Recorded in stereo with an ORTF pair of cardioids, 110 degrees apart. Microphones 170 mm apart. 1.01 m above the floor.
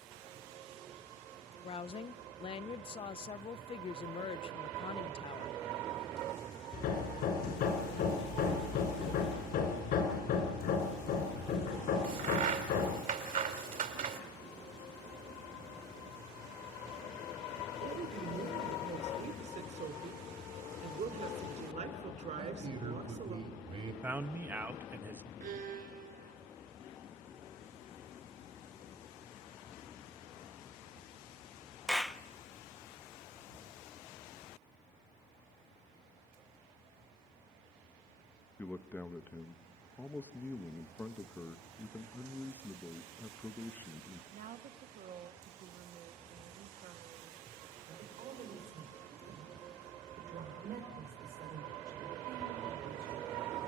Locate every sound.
1.6 s a woman speaking: 35° left, 0.7 m
6.7 s hammering: 70° left, 3 m
12.0 s a crack: 55° right, 2.5 m
17.8 s a woman speaking: 50° right, 3 m
22.4 s a man speaking: 40° right, 2 m
24.0 s a man speaking: 10° right, 1.0 m
25.4 s a violin: 60° right, 4 m
31.9 s a clap: 5° left, 0.7 m
38.6 s a man speaking: 10° left, 0.9 m
44.3 s a woman speaking: 60° right, 1.3 m
47.9 s a woman speaking: 65° right, 3.5 m